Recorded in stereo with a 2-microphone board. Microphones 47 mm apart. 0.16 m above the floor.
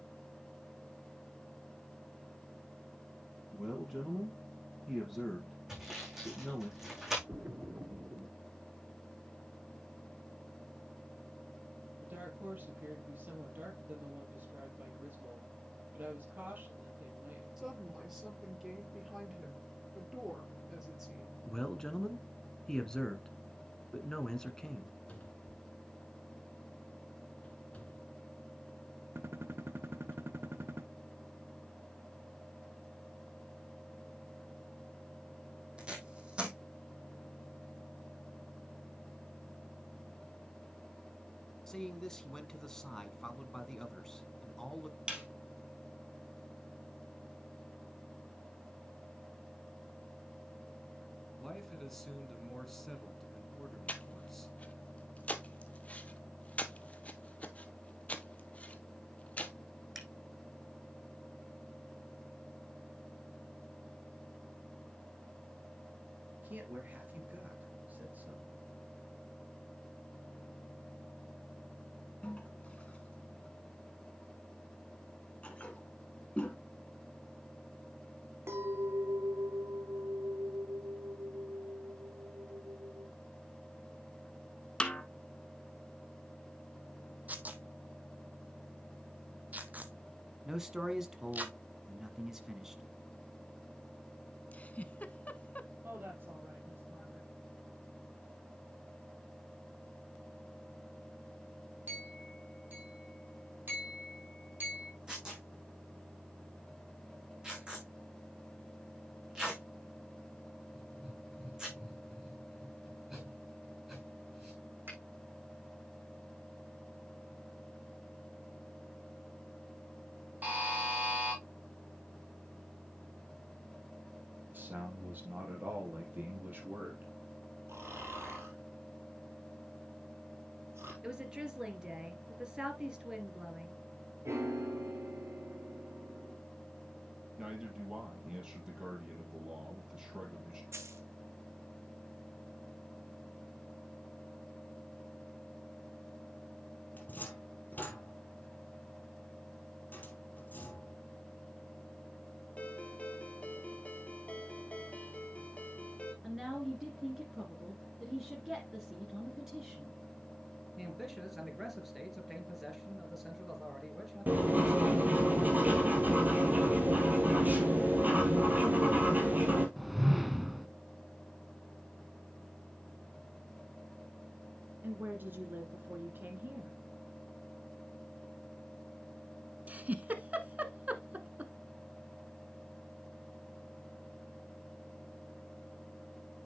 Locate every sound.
3.5 s a man speaking: 15° right (ahead or behind), 3 m
5.7 s sawing: 10° right (ahead or behind), 5 m
7.3 s a splash: 40° right (ahead or behind), 0.8 m
12.0 s a woman speaking: 40° right (ahead or behind), 4.5 m
17.6 s a woman speaking: 10° right (ahead or behind), 4 m
21.5 s a man speaking: 10° left (ahead or behind), 1.3 m
25.1 s a cupboard door: 30° left (ahead or behind), 2 m
29.1 s a gunshot: 60° right (ahead or behind), 0.6 m
35.8 s tape being pulled: 25° right (ahead or behind), 2.5 m
41.7 s a man speaking: 10° left (ahead or behind), 1.1 m
45.1 s a snare drum: 20° right (ahead or behind), 2.5 m
51.4 s a man speaking: 5° left (ahead or behind), 1.6 m
53.9 s breathing: 30° left (ahead or behind), 0.9 m
60.0 s a finger snap: 5° right (ahead or behind), 6.5 m
66.3 s a man speaking: 35° right (ahead or behind), 3 m
72.2 s a toilet flushing: 25° left (ahead or behind), 1.9 m
78.5 s a clink: 65° right (ahead or behind), 2 m
84.8 s a snare drum: 20° left (ahead or behind), 0.9 m
87.3 s tearing paper: 35° right (ahead or behind), 0.9 m
90.5 s a man speaking: 10° right (ahead or behind), 1.1 m
94.5 s a giggle: 35° left (ahead or behind), 0.6 m
95.8 s a woman speaking: 55° right (ahead or behind), 5 m
101.9 s a clink: 45° right (ahead or behind), 5 m
105.1 s tearing paper: 20° right (ahead or behind), 4.5 m
110.7 s writing: 5° right (ahead or behind), 6.5 m
114.9 s a finger snap: 50° right (ahead or behind), 6 m
120.4 s a buzzer: 40° right (ahead or behind), 4 m
124.5 s a man speaking: 40° right (ahead or behind), 4.5 m
127.7 s snoring: 70° right (ahead or behind), 3 m
131.0 s a woman speaking: 15° right (ahead or behind), 2 m
134.2 s a piano: 70° right (ahead or behind), 1.5 m
137.4 s a man speaking: 20° right (ahead or behind), 3.5 m
140.7 s a dropped coin: 75° right (ahead or behind), 0.7 m
147.0 s a cupboard door: 40° left (ahead or behind), 2.5 m
152.6 s a ringtone: 30° left (ahead or behind), 1.7 m
156.2 s a woman speaking: 10° right (ahead or behind), 1.9 m
160.8 s a man speaking: 5° right (ahead or behind), 3 m
164.3 s writing: 40° right (ahead or behind), 2.0 m
169.8 s a whoosh: 5° right (ahead or behind), 0.8 m
174.8 s a woman speaking: 45° right (ahead or behind), 2 m
179.7 s a giggle: 35° right (ahead or behind), 0.9 m